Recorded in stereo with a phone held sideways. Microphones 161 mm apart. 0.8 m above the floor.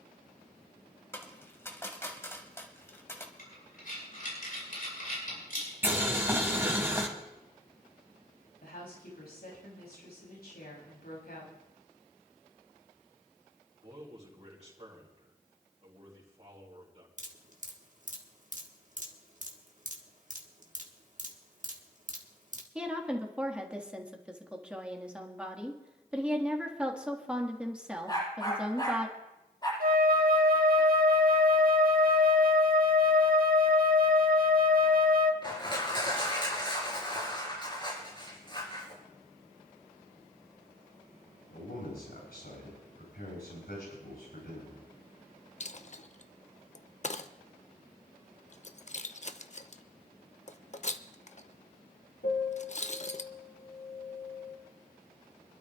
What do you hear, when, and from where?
1.1 s a dropped coin: 15° left (ahead or behind), 1.6 m
3.4 s breathing: 65° left (ahead or behind), 6 m
5.8 s boiling: 15° right (ahead or behind), 2 m
8.6 s a woman speaking: 80° left, 6 m
13.8 s a man speaking: 40° right (ahead or behind), 3.5 m
17.2 s dripping: 55° right (ahead or behind), 1.5 m
22.8 s a woman speaking: 10° right (ahead or behind), 1.5 m
28.1 s a dog barking: 30° left (ahead or behind), 9.5 m
29.8 s a flute: 65° right (ahead or behind), 0.9 m
35.4 s crushing: 30° left (ahead or behind), 4.5 m
41.5 s a man speaking: 75° left (ahead or behind), 9.5 m
45.6 s a dropped coin: 50° left (ahead or behind), 0.6 m
52.2 s a piano: 80° left, 4 m